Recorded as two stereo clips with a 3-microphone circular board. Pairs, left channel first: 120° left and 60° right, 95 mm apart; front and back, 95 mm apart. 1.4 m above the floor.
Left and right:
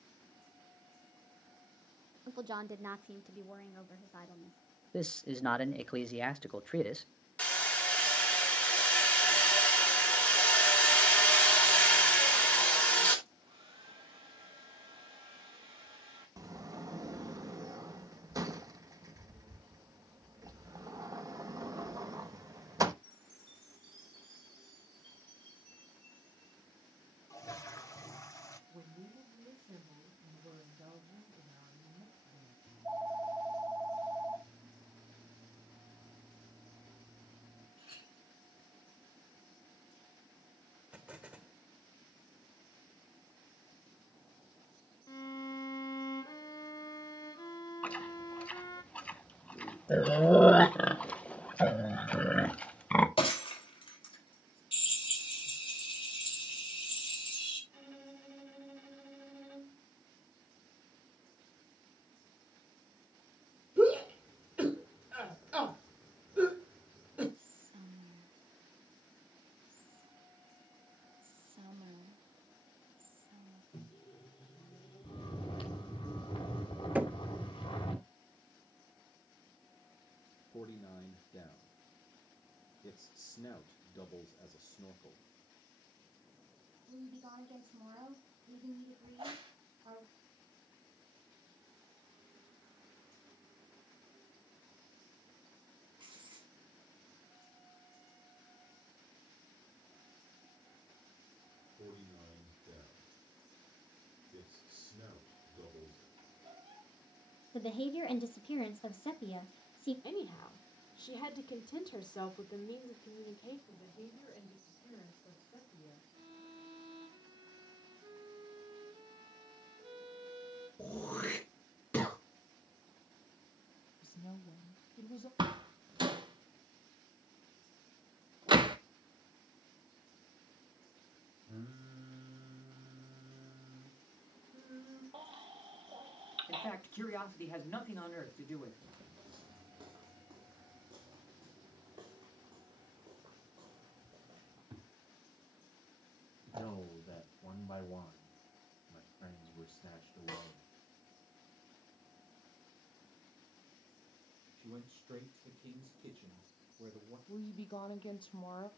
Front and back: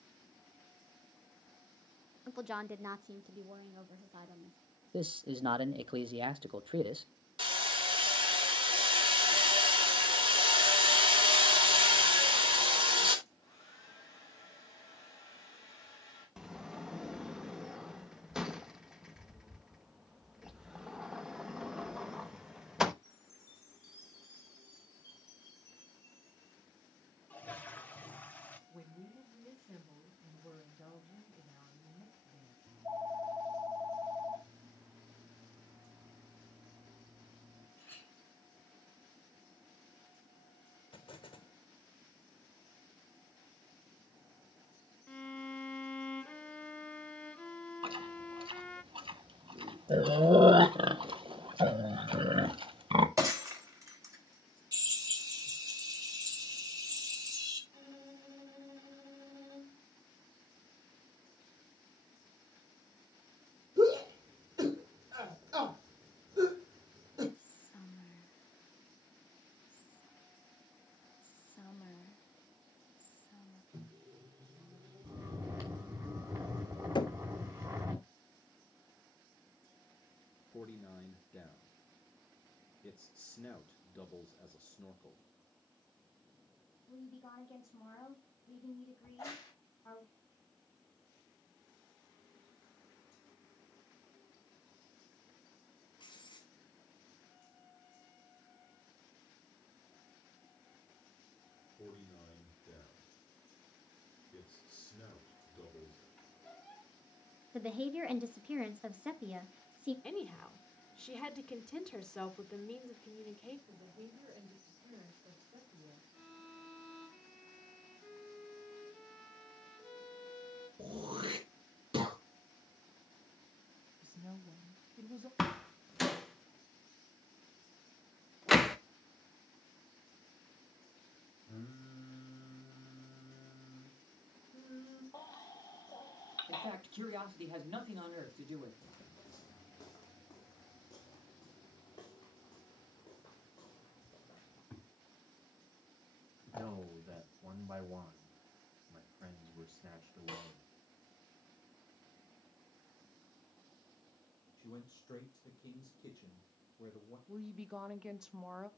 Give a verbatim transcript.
Uncle John did not seem to be worrying over his idleness. This is not an ecclesiastical treatise. forty-nine down. Its snout doubles as a snorkel. Will you be gone again tomorrow, leaving me to grieve? How... forty-nine down. Its snout doubles. The behavior and disappearance of Sepia seem... Anyhow, she had to content herself with the means of communication. The behavior and disappearance of Sepia. There's no one. It was a... In fact, curiosity has nothing on earth to do with it. Know that one by one, my friends were snatched away. She went straight to the king's kitchen, where the... Will you be gone again tomorrow?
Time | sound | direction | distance
2.3 | a woman speaking | 85° right | 0.7 m
4.9 | a man speaking | 160° right | 0.6 m
7.4 | hammering | 165° right | 3.5 m
13.2 | a hair dryer | 55° right | 6 m
16.4 | a sliding door | 100° right | 1.0 m
23.0 | a chime | 55° right | 6.5 m
27.3 | a toilet flushing | 70° left | 0.9 m
28.7 | a woman speaking | 95° right | 3.5 m
32.7 | a phone ringing | 125° right | 1.8 m
37.8 | a clink | 65° right | 9 m
40.9 | an explosion | 15° left | 1.7 m
45.1 | a violin | 75° left | 0.7 m
47.8 | chewing | 165° right | 0.8 m
53.2 | breaking glass | 125° left | 3.5 m
54.7 | a drill | 135° left | 3 m
57.7 | a violin | 130° right | 3.5 m
63.8 | a shout | 135° right | 3.5 m
67.4 | whispering | 70° right | 0.9 m
73.7 | a microwave | 140° left | 2.5 m
75.0 | snoring | 130° left | 4.5 m
77.0 | knocking | 10° left | 1.1 m
80.5 | a man speaking | 75° left | 1.2 m
86.9 | a woman speaking | 60° right | 5.5 m
89.0 | a crack | 55° right | 6 m
96.0 | writing | 30° right | 2.5 m
101.8 | a man speaking | 75° right | 5.5 m
106.2 | a squeak | 75° right | 6 m
107.5 | a woman speaking | 105° left | 1.7 m
110.0 | a woman speaking | 85° left | 1.7 m
113.7 | a woman speaking | 160° left | 3.5 m
116.1 | a violin | 85° right | 2.5 m
120.8 | throat clearing | 170° right | 3.5 m
124.0 | a woman speaking | 105° left | 1.0 m
125.4 | a door slam | 90° right | 1.1 m
131.5 | singing | 40° right | 4.5 m
135.1 | a baby crying | 50° right | 2 m
136.5 | a man speaking | 175° right | 4 m
138.8 | footsteps | 45° right | 2.5 m
144.7 | a thud | 70° right | 4 m
146.5 | a man speaking | 145° left | 4 m
150.3 | a snare drum | 165° left | 5.5 m
154.6 | a man speaking | 45° right | 2 m
157.3 | a woman speaking | 95° left | 1.3 m